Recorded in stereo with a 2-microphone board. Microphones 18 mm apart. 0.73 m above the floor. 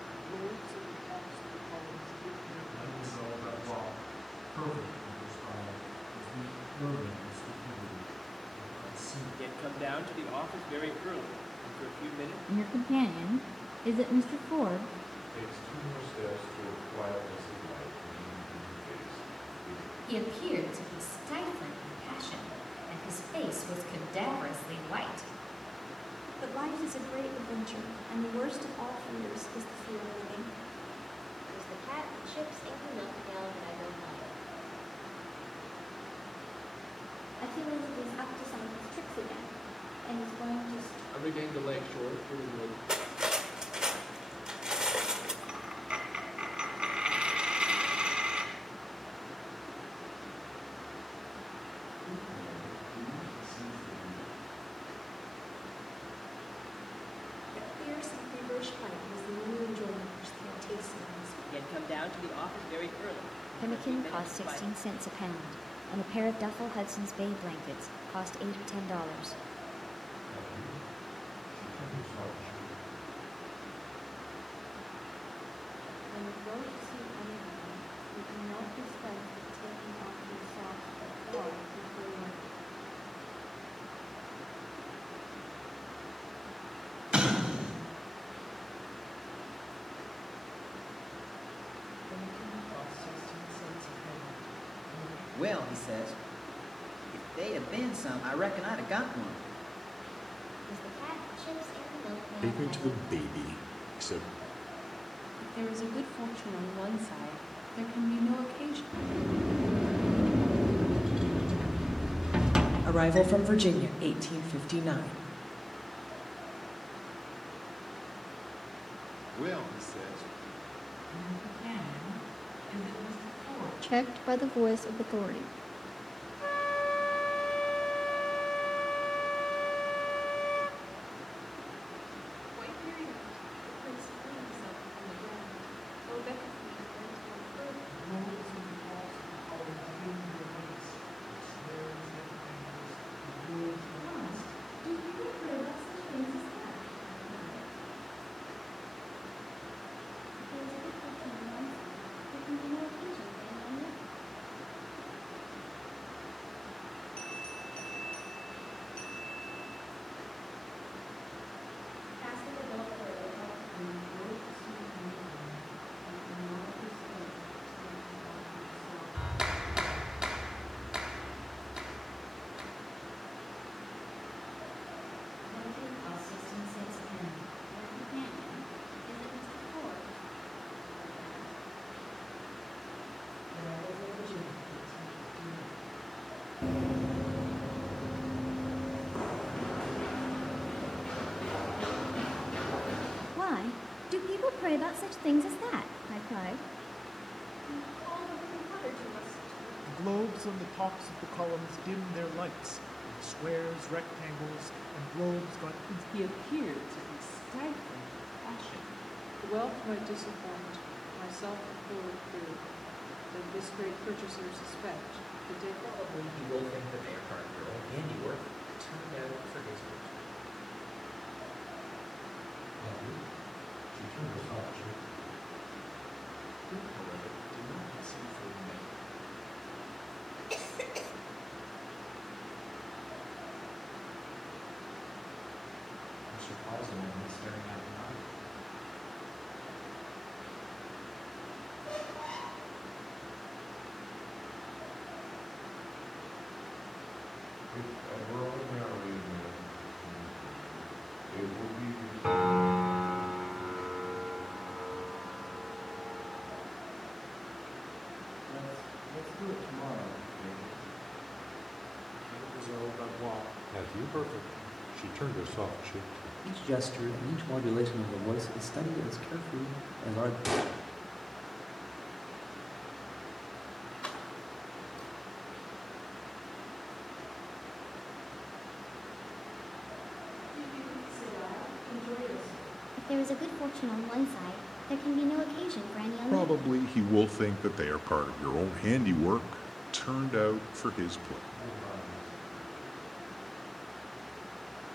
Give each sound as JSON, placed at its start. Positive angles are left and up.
{"t": 0.1, "sound": "a man speaking", "side_deg": 10, "distance_m": 1.5}
{"t": 2.7, "sound": "a man speaking", "side_deg": 0, "distance_m": 7.0}
{"t": 9.4, "sound": "a man speaking", "side_deg": 5, "distance_m": 1.5}
{"t": 12.5, "sound": "a woman speaking", "side_deg": -40, "distance_m": 0.7}
{"t": 15.3, "sound": "a man speaking", "side_deg": 45, "distance_m": 9.5}
{"t": 20.1, "sound": "a woman speaking", "side_deg": 0, "distance_m": 4.0}
{"t": 26.4, "sound": "a woman speaking", "side_deg": -30, "distance_m": 2.5}
{"t": 31.5, "sound": "a woman speaking", "side_deg": -70, "distance_m": 2.5}
{"t": 37.4, "sound": "a woman speaking", "side_deg": 70, "distance_m": 1.6}
{"t": 41.1, "sound": "a man speaking", "side_deg": 70, "distance_m": 2.5}
{"t": 42.9, "sound": "cutlery clinking", "side_deg": -45, "distance_m": 1.5}
{"t": 45.4, "sound": "a dropped coin", "side_deg": -80, "distance_m": 2.0}
{"t": 52.0, "sound": "a man speaking", "side_deg": 70, "distance_m": 6.5}
{"t": 57.5, "sound": "a woman speaking", "side_deg": 20, "distance_m": 3.0}
{"t": 61.5, "sound": "a man speaking", "side_deg": 60, "distance_m": 1.2}
{"t": 63.6, "sound": "a woman speaking", "side_deg": -35, "distance_m": 0.7}
{"t": 70.3, "sound": "a man speaking", "side_deg": 70, "distance_m": 5.5}
{"t": 76.1, "sound": "a woman speaking", "side_deg": -50, "distance_m": 2.0}
{"t": 81.3, "sound": "a cowbell", "side_deg": -55, "distance_m": 1.6}
{"t": 87.1, "sound": "an explosion", "side_deg": -80, "distance_m": 3.5}
{"t": 92.1, "sound": "a woman speaking", "side_deg": 75, "distance_m": 3.0}
{"t": 95.3, "sound": "a man speaking", "side_deg": -45, "distance_m": 1.6}
{"t": 100.6, "sound": "a woman speaking", "side_deg": -30, "distance_m": 3.5}
{"t": 102.4, "sound": "a man speaking", "side_deg": 0, "distance_m": 1.2}
{"t": 105.4, "sound": "a woman speaking", "side_deg": 5, "distance_m": 1.4}
{"t": 108.9, "sound": "a sliding door", "side_deg": -45, "distance_m": 1.1}
{"t": 112.8, "sound": "a woman speaking", "side_deg": 20, "distance_m": 1.2}
{"t": 119.3, "sound": "a man speaking", "side_deg": -30, "distance_m": 1.4}
{"t": 121.1, "sound": "a woman speaking", "side_deg": -55, "distance_m": 5.5}
{"t": 123.8, "sound": "a woman speaking", "side_deg": 20, "distance_m": 0.6}
{"t": 126.4, "sound": "a flute", "side_deg": 55, "distance_m": 0.6}
{"t": 132.6, "sound": "a woman speaking", "side_deg": -75, "distance_m": 2.0}
{"t": 137.9, "sound": "a man speaking", "side_deg": 80, "distance_m": 5.0}
{"t": 144.0, "sound": "a woman speaking", "side_deg": 50, "distance_m": 10.0}
{"t": 150.4, "sound": "a woman speaking", "side_deg": 45, "distance_m": 1.6}
{"t": 157.2, "sound": "a bell", "side_deg": 70, "distance_m": 5.5}
{"t": 162.2, "sound": "a woman speaking", "side_deg": 60, "distance_m": 4.5}
{"t": 163.7, "sound": "a woman speaking", "side_deg": 65, "distance_m": 7.5}
{"t": 169.2, "sound": "a clap", "side_deg": -45, "distance_m": 1.4}
{"t": 175.5, "sound": "a woman speaking", "side_deg": 35, "distance_m": 9.0}
{"t": 177.7, "sound": "a woman speaking", "side_deg": 60, "distance_m": 2.0}
{"t": 183.5, "sound": "a woman speaking", "side_deg": 40, "distance_m": 10.0}
{"t": 186.6, "sound": "running footsteps", "side_deg": 20, "distance_m": 0.7}
{"t": 193.4, "sound": "a woman speaking", "side_deg": -25, "distance_m": 0.9}
{"t": 197.7, "sound": "a woman speaking", "side_deg": 60, "distance_m": 3.0}
{"t": 199.9, "sound": "a man speaking", "side_deg": -40, "distance_m": 0.7}
{"t": 206.1, "sound": "a woman speaking", "side_deg": 40, "distance_m": 1.1}
{"t": 209.4, "sound": "a woman speaking", "side_deg": -35, "distance_m": 1.6}
{"t": 215.8, "sound": "a man speaking", "side_deg": -45, "distance_m": 2.5}
{"t": 222.8, "sound": "a man speaking", "side_deg": 65, "distance_m": 7.0}
{"t": 226.7, "sound": "a man speaking", "side_deg": 75, "distance_m": 2.0}
{"t": 230.5, "sound": "a cough", "side_deg": 15, "distance_m": 1.9}
{"t": 236.3, "sound": "a man speaking", "side_deg": 75, "distance_m": 5.0}
{"t": 241.8, "sound": "a squeak", "side_deg": 70, "distance_m": 3.0}
{"t": 247.7, "sound": "a man speaking", "side_deg": -5, "distance_m": 3.5}
{"t": 252.2, "sound": "a piano", "side_deg": -65, "distance_m": 3.5}
{"t": 258.5, "sound": "a man speaking", "side_deg": 25, "distance_m": 5.0}
{"t": 262.3, "sound": "a man speaking", "side_deg": -60, "distance_m": 1.9}
{"t": 263.7, "sound": "a man speaking", "side_deg": -60, "distance_m": 1.5}
{"t": 266.4, "sound": "a man speaking", "side_deg": 15, "distance_m": 1.6}
{"t": 270.4, "sound": "a gunshot", "side_deg": -5, "distance_m": 0.7}
{"t": 274.0, "sound": "keys jangling", "side_deg": 75, "distance_m": 2.0}
{"t": 280.5, "sound": "a woman speaking", "side_deg": 40, "distance_m": 7.0}
{"t": 283.0, "sound": "a woman speaking", "side_deg": 40, "distance_m": 1.2}
{"t": 286.3, "sound": "a man speaking", "side_deg": 0, "distance_m": 0.6}
{"t": 291.5, "sound": "a man speaking", "side_deg": 60, "distance_m": 6.0}